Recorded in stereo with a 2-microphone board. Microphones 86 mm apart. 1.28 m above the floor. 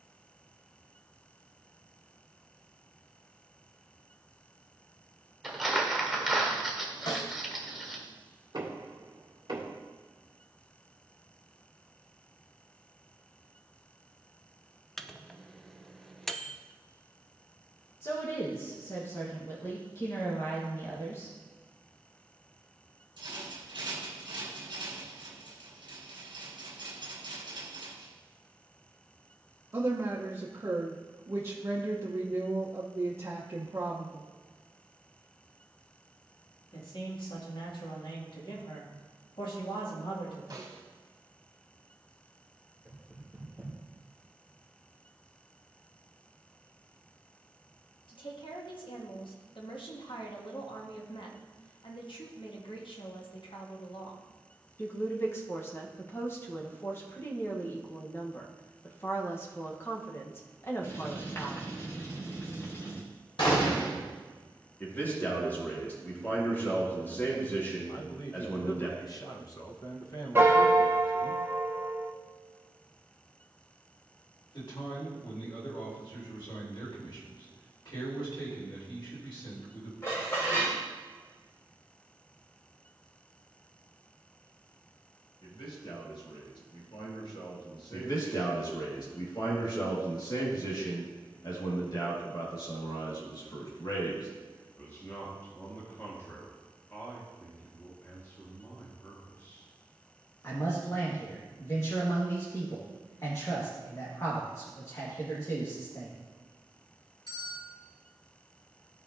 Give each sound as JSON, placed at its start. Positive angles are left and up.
{"t": 5.4, "sound": "crumpling", "side_deg": 0, "distance_m": 1.5}
{"t": 7.1, "sound": "a snare drum", "side_deg": 50, "distance_m": 0.8}
{"t": 8.5, "sound": "knocking", "side_deg": -60, "distance_m": 2.0}
{"t": 15.0, "sound": "a microwave", "side_deg": 5, "distance_m": 0.5}
{"t": 18.0, "sound": "a woman speaking", "side_deg": 30, "distance_m": 1.4}
{"t": 23.2, "sound": "a rattle", "side_deg": -65, "distance_m": 2.5}
{"t": 29.7, "sound": "a woman speaking", "side_deg": -30, "distance_m": 1.0}
{"t": 36.7, "sound": "a man speaking", "side_deg": 70, "distance_m": 2.5}
{"t": 40.5, "sound": "a snare drum", "side_deg": -45, "distance_m": 2.5}
{"t": 42.9, "sound": "knocking", "side_deg": 10, "distance_m": 3.0}
{"t": 48.1, "sound": "a woman speaking", "side_deg": 75, "distance_m": 1.5}
{"t": 54.8, "sound": "a woman speaking", "side_deg": 30, "distance_m": 1.1}
{"t": 60.8, "sound": "writing", "side_deg": 30, "distance_m": 1.7}
{"t": 63.4, "sound": "a gunshot", "side_deg": 75, "distance_m": 3.0}
{"t": 64.8, "sound": "a man speaking", "side_deg": 25, "distance_m": 2.5}
{"t": 67.9, "sound": "a man speaking", "side_deg": 45, "distance_m": 1.2}
{"t": 70.3, "sound": "a piano", "side_deg": -25, "distance_m": 0.8}
{"t": 74.5, "sound": "a man speaking", "side_deg": 65, "distance_m": 3.5}
{"t": 80.0, "sound": "dishes clattering", "side_deg": 30, "distance_m": 3.0}
{"t": 85.4, "sound": "a man speaking", "side_deg": 85, "distance_m": 3.5}
{"t": 87.9, "sound": "a man speaking", "side_deg": 50, "distance_m": 1.8}
{"t": 94.8, "sound": "a man speaking", "side_deg": 30, "distance_m": 1.6}
{"t": 100.4, "sound": "a man speaking", "side_deg": 40, "distance_m": 1.7}
{"t": 107.3, "sound": "a bell", "side_deg": 60, "distance_m": 3.5}